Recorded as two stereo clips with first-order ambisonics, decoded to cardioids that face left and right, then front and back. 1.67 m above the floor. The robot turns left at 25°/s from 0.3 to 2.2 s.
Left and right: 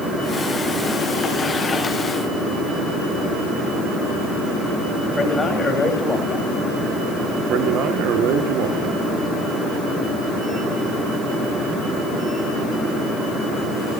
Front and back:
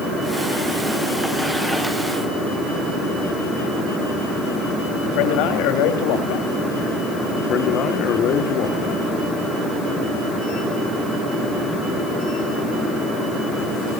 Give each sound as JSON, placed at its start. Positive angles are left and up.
{"t": 5.1, "sound": "a man speaking", "azimuth_deg": 10, "distance_m": 4.0}
{"t": 7.4, "sound": "a man speaking", "azimuth_deg": -50, "distance_m": 1.8}